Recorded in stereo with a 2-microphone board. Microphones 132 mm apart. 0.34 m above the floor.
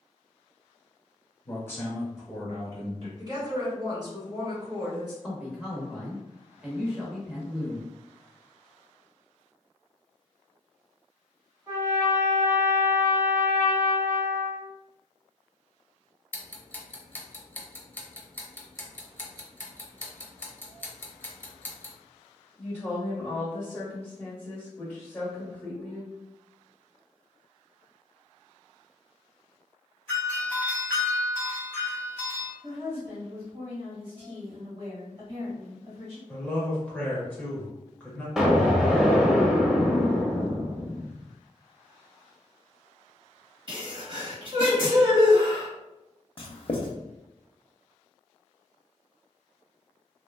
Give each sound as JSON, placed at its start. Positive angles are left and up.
{"t": 1.4, "sound": "a man speaking", "side_deg": 25, "distance_m": 1.2}
{"t": 3.2, "sound": "a woman speaking", "side_deg": -30, "distance_m": 2.0}
{"t": 5.2, "sound": "a man speaking", "side_deg": -5, "distance_m": 1.0}
{"t": 11.7, "sound": "a trumpet", "side_deg": -15, "distance_m": 1.6}
{"t": 16.3, "sound": "ticking", "side_deg": 15, "distance_m": 0.6}
{"t": 22.6, "sound": "a woman speaking", "side_deg": 15, "distance_m": 1.3}
{"t": 30.1, "sound": "a doorbell", "side_deg": 15, "distance_m": 1.5}
{"t": 32.6, "sound": "a woman speaking", "side_deg": -40, "distance_m": 1.7}
{"t": 36.3, "sound": "a man speaking", "side_deg": 10, "distance_m": 1.2}
{"t": 38.4, "sound": "an explosion", "side_deg": -5, "distance_m": 0.6}
{"t": 43.7, "sound": "a sneeze", "side_deg": -40, "distance_m": 2.0}
{"t": 46.4, "sound": "writing", "side_deg": 40, "distance_m": 0.5}